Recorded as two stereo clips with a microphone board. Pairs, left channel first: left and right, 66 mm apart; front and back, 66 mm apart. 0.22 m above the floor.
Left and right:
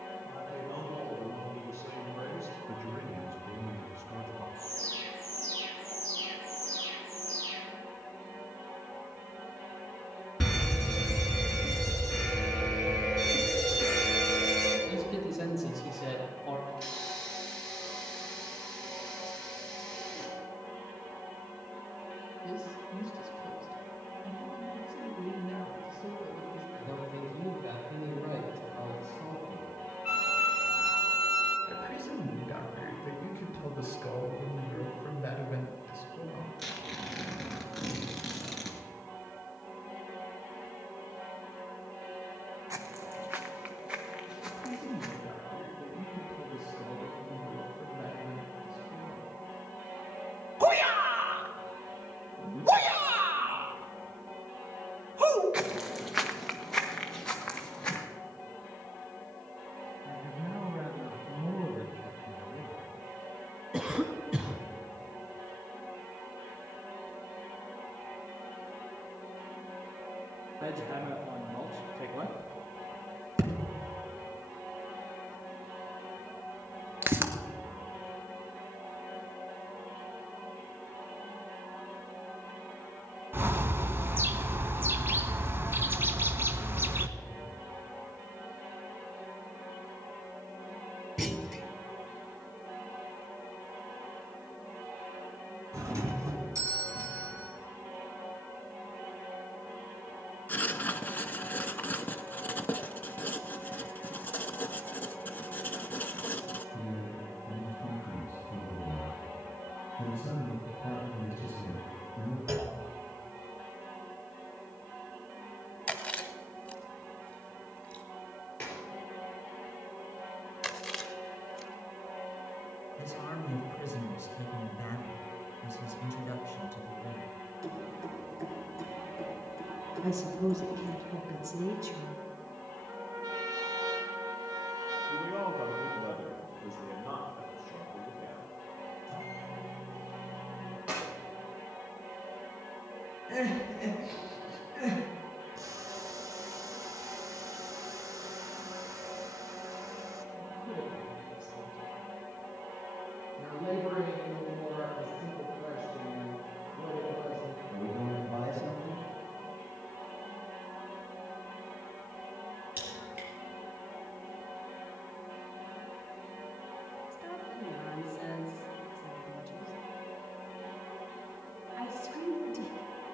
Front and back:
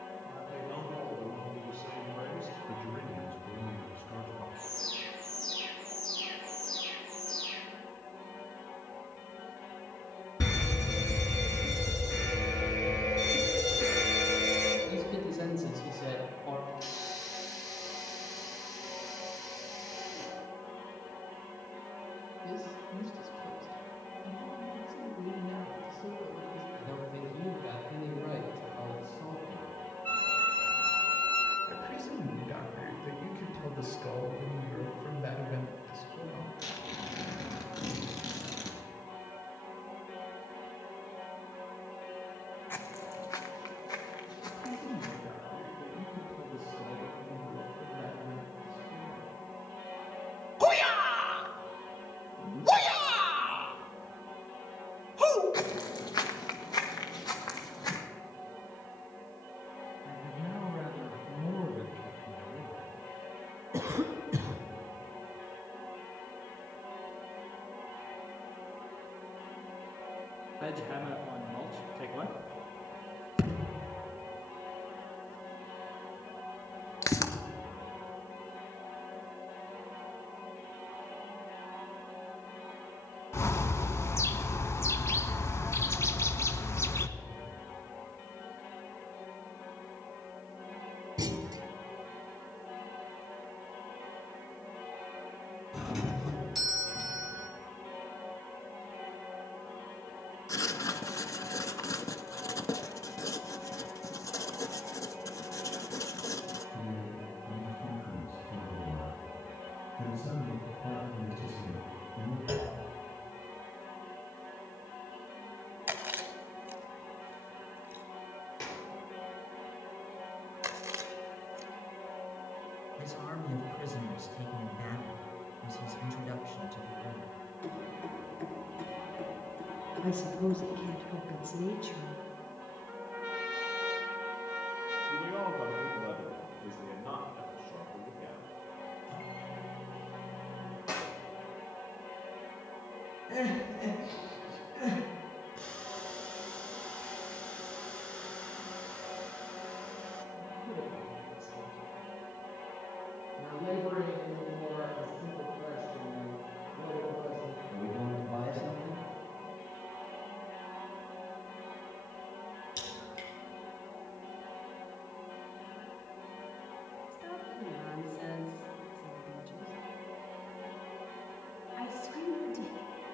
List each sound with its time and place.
0.2 s a man speaking: 55° right, 6.5 m
2.7 s a man speaking: 55° right, 2.5 m
4.5 s an alarm: 75° right, 5.5 m
10.4 s a fire alarm: 5° left, 3.5 m
14.9 s a man speaking: 5° right, 4.5 m
16.7 s a hiss: 15° left, 3 m
22.4 s a woman speaking: 15° right, 4 m
26.7 s a man speaking: 50° right, 5.5 m
30.1 s a violin: 25° right, 1.5 m
31.7 s a man speaking: 35° left, 4 m
36.6 s tearing paper: 5° left, 2.5 m
42.7 s footsteps: 60° right, 0.8 m; by 45.2 s 5° right, 3 m
44.4 s a man speaking: 15° right, 2.5 m
50.6 s a shout: 80° right, 1.2 m
55.5 s footsteps: 15° right, 1.0 m; by 58.0 s 15° left, 3 m
60.0 s a man speaking: 65° right, 1.8 m
63.7 s a cough: 160° right, 2 m
70.6 s hammering: 90° right, 2 m
77.0 s a pop: 35° right, 0.9 m
83.3 s a bird: 40° right, 0.8 m
91.2 s a clunk: 175° right, 0.8 m
95.7 s a doorbell: 95° right, 2 m
100.5 s writing: 30° left, 0.7 m
106.7 s a man speaking: 40° left, 5 m
112.5 s a clunk: 125° right, 2 m
115.9 s chewing: 150° left, 1.1 m
118.6 s a clap: 25° left, 4.5 m
120.6 s chewing: straight behind, 1.0 m
123.0 s a man speaking: 45° left, 2.5 m
127.6 s keys jangling: 65° right, 2.5 m
130.0 s a woman speaking: 65° right, 3 m
132.9 s a trumpet: 105° right, 1.8 m
135.1 s a man speaking: 55° right, 5.5 m
139.1 s a microwave: 65° right, 4 m
140.9 s a clap: 20° right, 6.5 m
143.3 s crying: 5° right, 4.5 m
145.6 s boiling: 70° right, 1.4 m
150.3 s a woman speaking: 25° right, 8 m
153.4 s a woman speaking: 30° right, 3.5 m
157.7 s a man speaking: 60° right, 5.5 m
162.8 s a crack: 25° right, 4.5 m
167.1 s a woman speaking: 40° left, 1.5 m
171.8 s a woman speaking: 45° right, 3 m